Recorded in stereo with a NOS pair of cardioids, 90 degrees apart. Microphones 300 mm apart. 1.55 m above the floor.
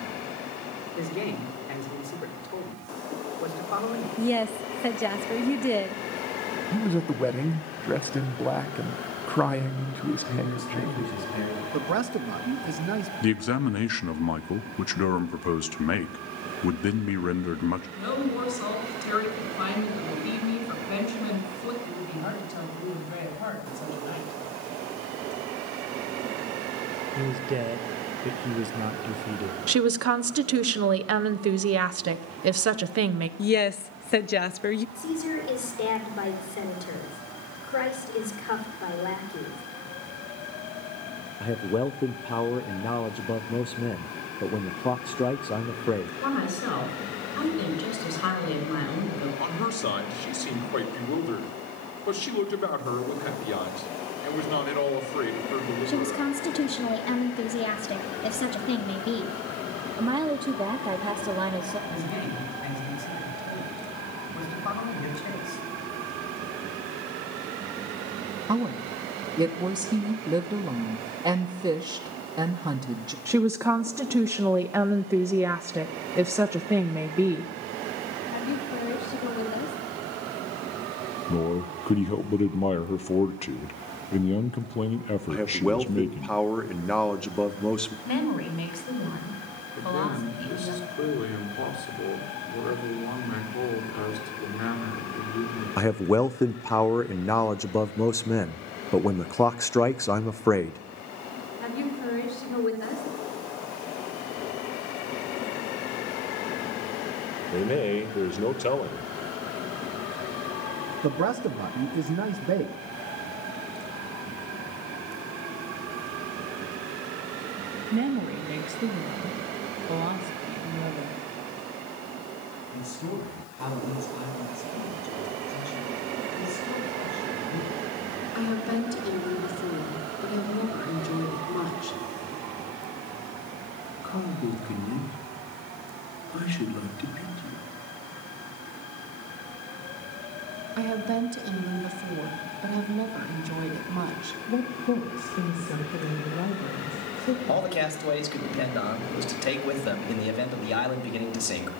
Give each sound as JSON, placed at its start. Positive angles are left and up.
{"t": 1.0, "sound": "a man speaking", "azimuth_deg": 65, "distance_m": 4.5}
{"t": 4.2, "sound": "a woman speaking", "azimuth_deg": 10, "distance_m": 1.4}
{"t": 6.7, "sound": "a man speaking", "azimuth_deg": 5, "distance_m": 1.0}
{"t": 10.3, "sound": "a man speaking", "azimuth_deg": 65, "distance_m": 6.0}
{"t": 11.7, "sound": "a man speaking", "azimuth_deg": -60, "distance_m": 1.9}
{"t": 13.2, "sound": "a man speaking", "azimuth_deg": 55, "distance_m": 0.9}
{"t": 18.0, "sound": "a woman speaking", "azimuth_deg": 65, "distance_m": 6.5}
{"t": 21.8, "sound": "a woman speaking", "azimuth_deg": 70, "distance_m": 8.0}
{"t": 27.1, "sound": "a man speaking", "azimuth_deg": -25, "distance_m": 1.2}
{"t": 29.7, "sound": "a woman speaking", "azimuth_deg": -50, "distance_m": 1.0}
{"t": 33.4, "sound": "a woman speaking", "azimuth_deg": 35, "distance_m": 0.7}
{"t": 35.0, "sound": "a woman speaking", "azimuth_deg": 65, "distance_m": 5.0}
{"t": 41.4, "sound": "a man speaking", "azimuth_deg": 20, "distance_m": 0.8}
{"t": 46.2, "sound": "a woman speaking", "azimuth_deg": 65, "distance_m": 8.0}
{"t": 49.4, "sound": "a man speaking", "azimuth_deg": 55, "distance_m": 3.0}
{"t": 55.9, "sound": "a woman speaking", "azimuth_deg": 40, "distance_m": 2.0}
{"t": 60.0, "sound": "a woman speaking", "azimuth_deg": -15, "distance_m": 1.5}
{"t": 61.9, "sound": "a man speaking", "azimuth_deg": 70, "distance_m": 8.0}
{"t": 68.5, "sound": "a woman speaking", "azimuth_deg": -15, "distance_m": 1.4}
{"t": 73.2, "sound": "a woman speaking", "azimuth_deg": -10, "distance_m": 1.2}
{"t": 78.3, "sound": "a woman speaking", "azimuth_deg": 65, "distance_m": 4.0}
{"t": 81.3, "sound": "a man speaking", "azimuth_deg": 20, "distance_m": 0.9}
{"t": 85.3, "sound": "a man speaking", "azimuth_deg": 0, "distance_m": 1.5}
{"t": 88.0, "sound": "a woman speaking", "azimuth_deg": 65, "distance_m": 5.5}
{"t": 89.8, "sound": "a man speaking", "azimuth_deg": 70, "distance_m": 5.0}
{"t": 95.8, "sound": "a man speaking", "azimuth_deg": 10, "distance_m": 0.7}
{"t": 101.6, "sound": "a woman speaking", "azimuth_deg": 60, "distance_m": 4.0}
{"t": 107.5, "sound": "a man speaking", "azimuth_deg": 25, "distance_m": 2.0}
{"t": 111.0, "sound": "a man speaking", "azimuth_deg": -60, "distance_m": 1.2}
{"t": 117.9, "sound": "a woman speaking", "azimuth_deg": -40, "distance_m": 2.0}
{"t": 122.7, "sound": "a man speaking", "azimuth_deg": 65, "distance_m": 9.5}
{"t": 128.3, "sound": "a woman speaking", "azimuth_deg": 55, "distance_m": 4.5}
{"t": 134.0, "sound": "a man speaking", "azimuth_deg": 65, "distance_m": 4.0}
{"t": 140.8, "sound": "a woman speaking", "azimuth_deg": -65, "distance_m": 3.0}
{"t": 144.5, "sound": "a woman speaking", "azimuth_deg": 70, "distance_m": 3.0}
{"t": 147.5, "sound": "a man speaking", "azimuth_deg": 55, "distance_m": 4.0}